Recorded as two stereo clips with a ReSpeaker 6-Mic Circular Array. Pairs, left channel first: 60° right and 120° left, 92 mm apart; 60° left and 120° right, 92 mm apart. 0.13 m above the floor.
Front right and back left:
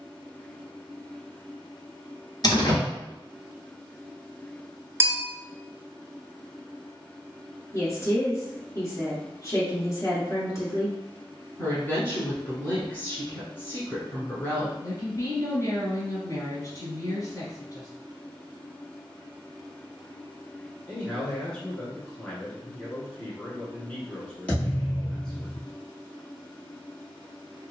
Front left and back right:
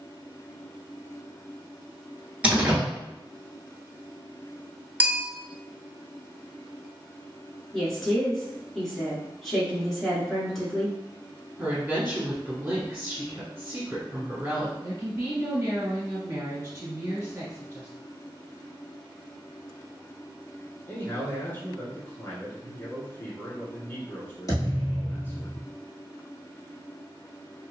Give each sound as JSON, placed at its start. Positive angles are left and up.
{"t": 2.4, "sound": "a door slam", "azimuth_deg": -50, "distance_m": 1.0}
{"t": 5.0, "sound": "a bell", "azimuth_deg": 175, "distance_m": 0.6}
{"t": 7.7, "sound": "a woman speaking", "azimuth_deg": -25, "distance_m": 1.5}
{"t": 11.6, "sound": "a woman speaking", "azimuth_deg": -85, "distance_m": 1.5}
{"t": 14.8, "sound": "a woman speaking", "azimuth_deg": -80, "distance_m": 1.4}
{"t": 20.9, "sound": "a man speaking", "azimuth_deg": 15, "distance_m": 1.3}
{"t": 24.5, "sound": "a thud", "azimuth_deg": 15, "distance_m": 1.6}